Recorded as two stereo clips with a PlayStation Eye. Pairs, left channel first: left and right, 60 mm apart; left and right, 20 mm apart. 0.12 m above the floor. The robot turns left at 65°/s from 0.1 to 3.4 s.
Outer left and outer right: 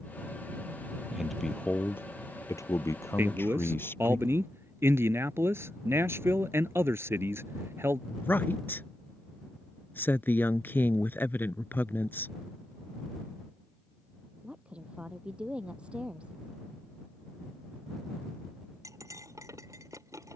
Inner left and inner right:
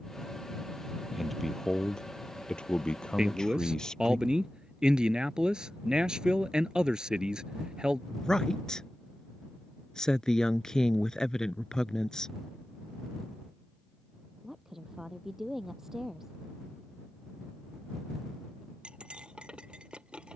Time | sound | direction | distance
1.1 | a man speaking | 165° right | ?
3.2 | a man speaking | 40° right (ahead or behind) | ?
8.1 | a woman speaking | 35° left (ahead or behind) | ?
14.4 | a woman speaking | 20° right (ahead or behind) | ?
18.8 | cutlery clinking | 65° right (ahead or behind) | ?